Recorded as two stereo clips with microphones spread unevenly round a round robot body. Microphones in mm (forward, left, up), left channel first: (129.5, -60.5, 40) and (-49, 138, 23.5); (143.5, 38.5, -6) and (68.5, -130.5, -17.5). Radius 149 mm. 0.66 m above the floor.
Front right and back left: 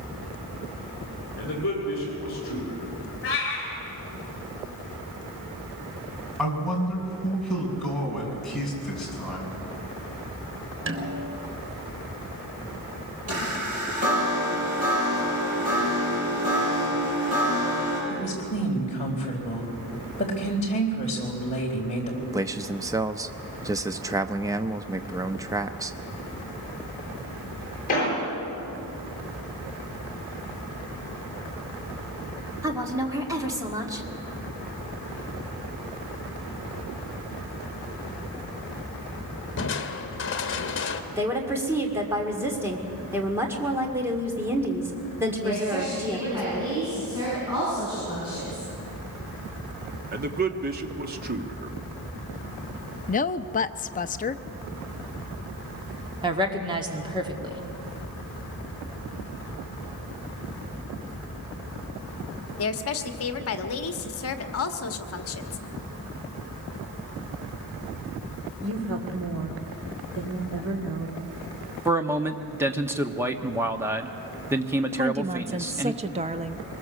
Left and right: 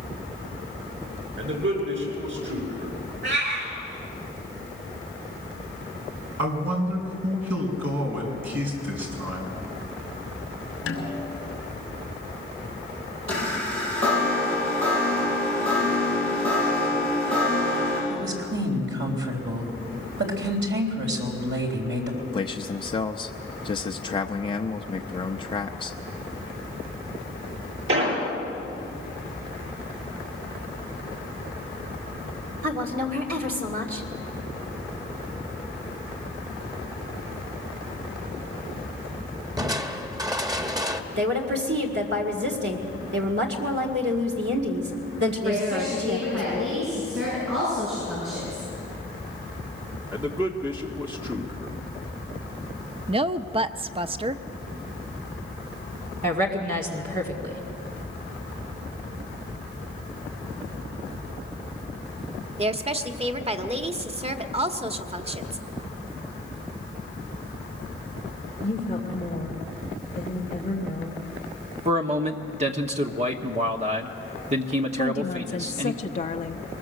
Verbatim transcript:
And the good bishop was true. I wonder who he'll go and kiss this time. It was clean and comfortable, but the cantankerous old lady made the glaciers themselves, just as traveling animals make their own tracks. I want to know her ever so much. They would have perceived that by resisting, they were much more likely to lose the Indies than to resist the Empire. Servant also functions. And the good bishop was true to her. No buts, Buster. I recognize them perfectly. They are especially favored by the ladies to serve at all social functions. You've helped more than you'll ever know. For a moment, Denton stood white and wild-eyed. Then came a terrible faintness. Such a darling.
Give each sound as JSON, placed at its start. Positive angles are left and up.
{"t": 1.4, "sound": "a man speaking", "azimuth_deg": -110, "distance_m": 8.0}
{"t": 3.2, "sound": "a cat meowing", "azimuth_deg": -100, "distance_m": 6.0}
{"t": 6.4, "sound": "a man speaking", "azimuth_deg": -135, "distance_m": 5.5}
{"t": 10.9, "sound": "a snare drum", "azimuth_deg": 90, "distance_m": 4.5}
{"t": 13.3, "sound": "a chime", "azimuth_deg": -165, "distance_m": 9.5}
{"t": 18.1, "sound": "a woman speaking", "azimuth_deg": -115, "distance_m": 4.0}
{"t": 22.3, "sound": "a man speaking", "azimuth_deg": 85, "distance_m": 0.6}
{"t": 27.9, "sound": "an explosion", "azimuth_deg": -110, "distance_m": 9.5}
{"t": 32.6, "sound": "a woman speaking", "azimuth_deg": -155, "distance_m": 2.0}
{"t": 39.6, "sound": "crushing", "azimuth_deg": -60, "distance_m": 1.4}
{"t": 41.1, "sound": "a woman speaking", "azimuth_deg": -150, "distance_m": 1.9}
{"t": 45.4, "sound": "a woman speaking", "azimuth_deg": -150, "distance_m": 6.5}
{"t": 50.1, "sound": "a man speaking", "azimuth_deg": 170, "distance_m": 1.5}
{"t": 53.1, "sound": "a woman speaking", "azimuth_deg": -90, "distance_m": 0.6}
{"t": 56.2, "sound": "a woman speaking", "azimuth_deg": -160, "distance_m": 1.7}
{"t": 62.6, "sound": "a woman speaking", "azimuth_deg": -70, "distance_m": 1.4}
{"t": 68.6, "sound": "a woman speaking", "azimuth_deg": 135, "distance_m": 2.0}
{"t": 71.8, "sound": "a man speaking", "azimuth_deg": -155, "distance_m": 1.0}
{"t": 74.9, "sound": "a woman speaking", "azimuth_deg": 90, "distance_m": 0.7}